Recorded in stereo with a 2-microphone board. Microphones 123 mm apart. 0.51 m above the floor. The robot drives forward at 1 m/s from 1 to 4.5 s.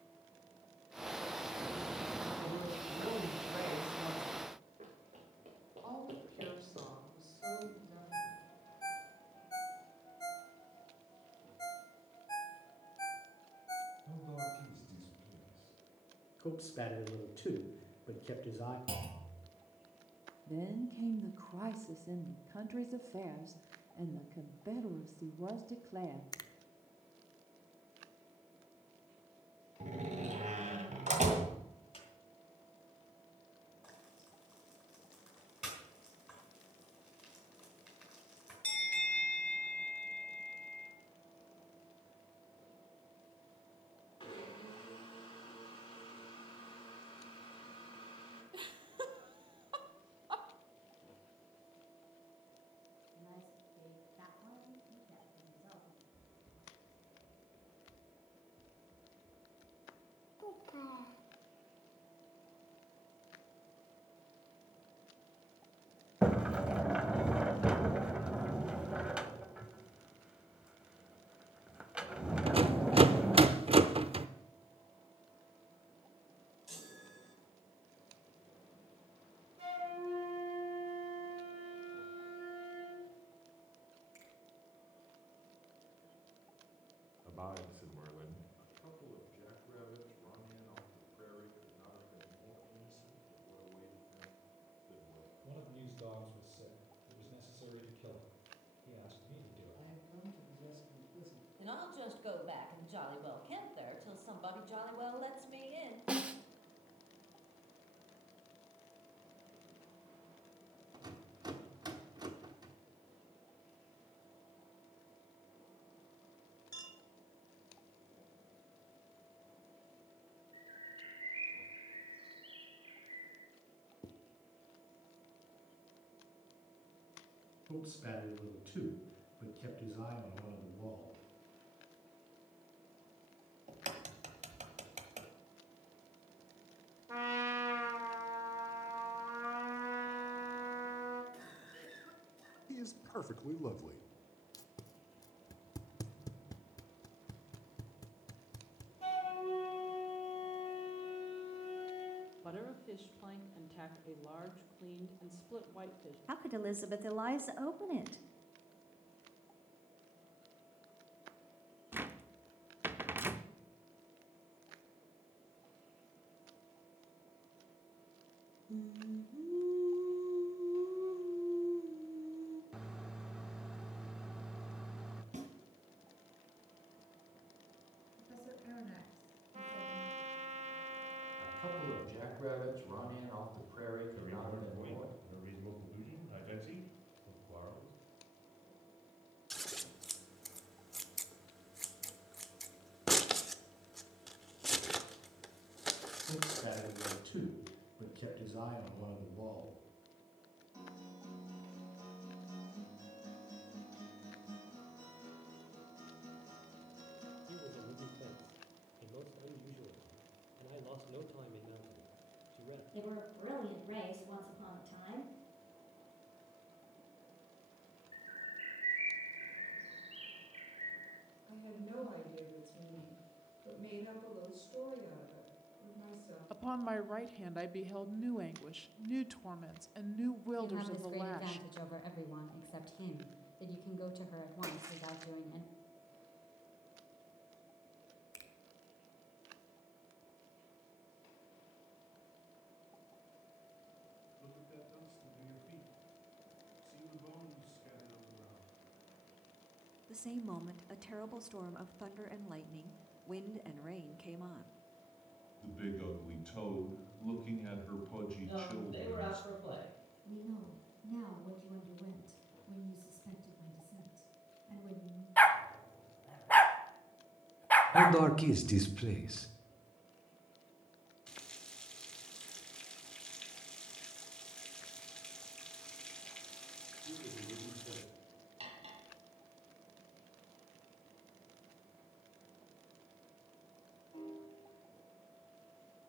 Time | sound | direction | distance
2.4 | a woman speaking | 5° right (ahead or behind) | 5 m
4.5 | running footsteps | 80° right | 3 m
5.8 | a woman speaking | 30° right (ahead or behind) | 5 m
7.4 | a ringtone | 30° left (ahead or behind) | 1.0 m
14.1 | a man speaking | 40° right (ahead or behind) | 3.5 m
16.4 | a man speaking | 25° left (ahead or behind) | 1.4 m
18.9 | a clunk | 45° right (ahead or behind) | 1.2 m
20.5 | a woman speaking | 25° right (ahead or behind) | 0.8 m
26.3 | a finger snap | 30° left (ahead or behind) | 0.6 m
29.8 | a door slam | 75° right (ahead or behind) | 2 m
31.9 | a squeak | 50° left (ahead or behind) | 2.5 m
33.8 | frying | 5° right (ahead or behind) | 5.5 m
38.6 | a bell | 10° left (ahead or behind) | 3.5 m
44.2 | a blender | 40° left (ahead or behind) | 4 m
48.5 | laughter | 40° right (ahead or behind) | 1.1 m
53.1 | a woman speaking | 20° right (ahead or behind) | 5 m
56.1 | footsteps | 10° right (ahead or behind) | 4.5 m
60.4 | a child speaking | 30° left (ahead or behind) | 1.2 m
66.2 | a sliding door | 10° right (ahead or behind) | 0.8 m
72.5 | a rattle | 50° right (ahead or behind) | 0.6 m
76.7 | a chime | centre (ahead or behind) | 3.5 m
79.6 | a flute | 50° right (ahead or behind) | 7 m
84.1 | a finger snap | 25° right (ahead or behind) | 5 m
87.2 | a man speaking | 15° right (ahead or behind) | 1.5 m
88.6 | a man speaking | 10° left (ahead or behind) | 4 m
95.4 | a man speaking | 65° right (ahead or behind) | 2 m
99.7 | a man speaking | 50° right (ahead or behind) | 4.5 m
101.6 | a woman speaking | 60° right (ahead or behind) | 2.5 m
106.1 | a snare drum | 10° right (ahead or behind) | 1.0 m
110.9 | a rattle | 35° right (ahead or behind) | 1.1 m
116.7 | a clink | 30° left (ahead or behind) | 1.7 m
120.5 | a bird | 50° right (ahead or behind) | 1.1 m
124.0 | a zipper | 35° left (ahead or behind) | 0.8 m
127.7 | a man speaking | 10° right (ahead or behind) | 5 m
133.7 | a crack | 75° right (ahead or behind) | 1.2 m
137.1 | a trumpet | 25° right (ahead or behind) | 2 m
141.3 | a cough | centre (ahead or behind) | 5 m
142.7 | a man speaking | 25° left (ahead or behind) | 0.9 m
144.5 | tape being pulled | 30° left (ahead or behind) | 0.6 m
149.0 | a flute | 60° left (ahead or behind) | 2.5 m
152.4 | a woman speaking | centre (ahead or behind) | 1.0 m
156.3 | a woman speaking | 15° right (ahead or behind) | 0.8 m
161.9 | a cupboard door | 20° right (ahead or behind) | 0.6 m
168.7 | singing | 30° right (ahead or behind) | 1.3 m
172.7 | a microwave | 5° right (ahead or behind) | 0.7 m
175.3 | a snare drum | 85° right | 2.5 m
178.2 | a woman speaking | 5° right (ahead or behind) | 7 m
179.5 | a trumpet | 70° right (ahead or behind) | 0.7 m
181.4 | a man speaking | 30° right (ahead or behind) | 5 m
184.1 | a man speaking | 65° right (ahead or behind) | 3 m
189.5 | scissors | centre (ahead or behind) | 0.8 m
196.3 | a man speaking | 40° right (ahead or behind) | 3.5 m
200.7 | a guitar | 25° right (ahead or behind) | 6 m
207.5 | a man speaking | 60° right (ahead or behind) | 1.7 m
212.9 | a woman speaking | 60° right (ahead or behind) | 5.5 m
218.1 | a bird | 60° right (ahead or behind) | 0.7 m
221.5 | a woman speaking | 45° right (ahead or behind) | 7 m
226.5 | a woman speaking | centre (ahead or behind) | 0.7 m
230.6 | a woman speaking | 40° left (ahead or behind) | 2 m
234.6 | a splash | 25° right (ahead or behind) | 0.9 m
238.3 | a finger snap | 30° left (ahead or behind) | 1.0 m
244.4 | a man speaking | 5° right (ahead or behind) | 4.5 m
250.1 | a woman speaking | 5° right (ahead or behind) | 0.7 m
255.6 | a man speaking | 5° left (ahead or behind) | 2.5 m
258.4 | a man speaking | 55° right (ahead or behind) | 6.5 m
260.2 | a woman speaking | 5° right (ahead or behind) | 5 m
265.4 | a dog barking | 10° left (ahead or behind) | 0.9 m
267.9 | a man speaking | 5° left (ahead or behind) | 1.2 m
271.3 | a running tap | 5° left (ahead or behind) | 0.9 m
277.1 | a man speaking | 35° right (ahead or behind) | 6.5 m
278.6 | cutlery clinking | 55° right (ahead or behind) | 2.5 m
284.1 | a piano | 40° left (ahead or behind) | 1.5 m